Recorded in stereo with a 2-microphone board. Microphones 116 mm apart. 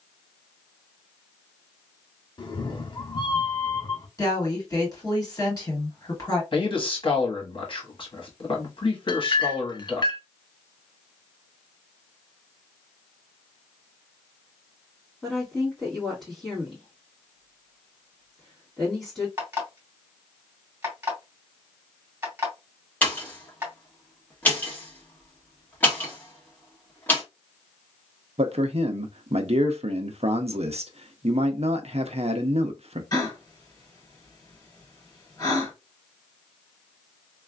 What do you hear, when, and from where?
2.4 s a cat meowing: 40° left (ahead or behind), 0.7 m
4.2 s a woman speaking: 30° left (ahead or behind), 2.5 m
6.5 s a man speaking: 45° left (ahead or behind), 1.4 m
9.1 s a clink: 40° left (ahead or behind), 0.5 m
15.2 s a woman speaking: centre (ahead or behind), 1.7 m
19.4 s an alarm clock: 20° right (ahead or behind), 2 m
23.0 s a pop: 15° left (ahead or behind), 1.4 m
28.4 s a man speaking: 60° right (ahead or behind), 0.6 m
33.1 s a gasp: 30° left (ahead or behind), 2.5 m